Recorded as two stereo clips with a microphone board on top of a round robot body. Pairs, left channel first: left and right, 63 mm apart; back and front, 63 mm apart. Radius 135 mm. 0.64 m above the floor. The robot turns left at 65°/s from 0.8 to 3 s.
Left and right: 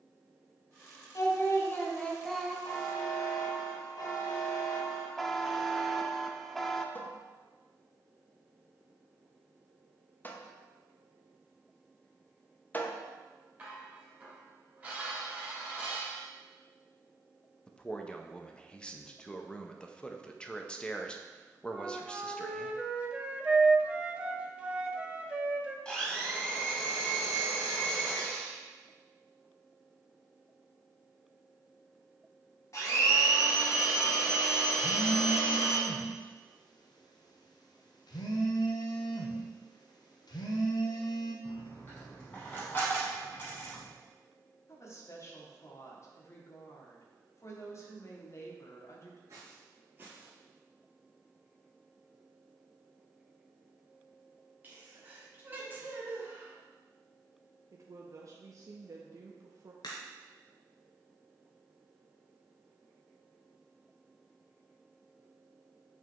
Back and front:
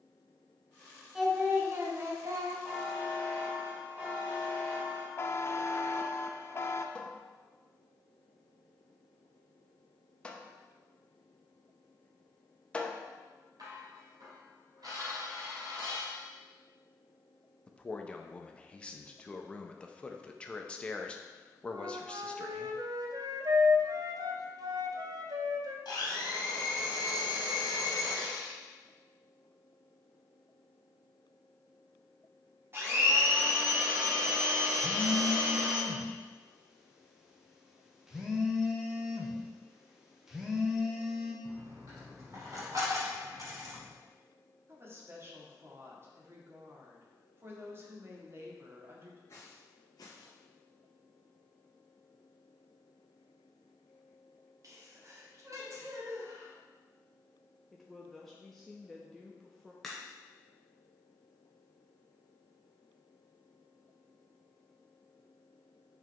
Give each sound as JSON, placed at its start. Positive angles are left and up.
{"t": 1.1, "sound": "singing", "azimuth_deg": 80, "distance_m": 1.3}
{"t": 2.6, "sound": "a buzzer", "azimuth_deg": 90, "distance_m": 2.0}
{"t": 5.2, "sound": "a buzzer", "azimuth_deg": 175, "distance_m": 0.7}
{"t": 7.0, "sound": "a cupboard door", "azimuth_deg": 120, "distance_m": 1.0}
{"t": 13.6, "sound": "dishes clattering", "azimuth_deg": -20, "distance_m": 2.5}
{"t": 17.7, "sound": "a man speaking", "azimuth_deg": 140, "distance_m": 0.9}
{"t": 21.7, "sound": "a flute", "azimuth_deg": -20, "distance_m": 0.7}
{"t": 25.9, "sound": "a blender", "azimuth_deg": 170, "distance_m": 1.6}
{"t": 32.7, "sound": "a blender", "azimuth_deg": 50, "distance_m": 2.0}
{"t": 34.8, "sound": "a phone buzzing", "azimuth_deg": 80, "distance_m": 0.9}
{"t": 41.5, "sound": "a dropped coin", "azimuth_deg": 35, "distance_m": 0.5}
{"t": 44.7, "sound": "a woman speaking", "azimuth_deg": 50, "distance_m": 1.7}
{"t": 49.3, "sound": "footsteps", "azimuth_deg": -135, "distance_m": 0.6}
{"t": 54.6, "sound": "a sneeze", "azimuth_deg": -30, "distance_m": 2.0}
{"t": 57.7, "sound": "a woman speaking", "azimuth_deg": -95, "distance_m": 0.8}
{"t": 59.8, "sound": "a crack", "azimuth_deg": 95, "distance_m": 0.5}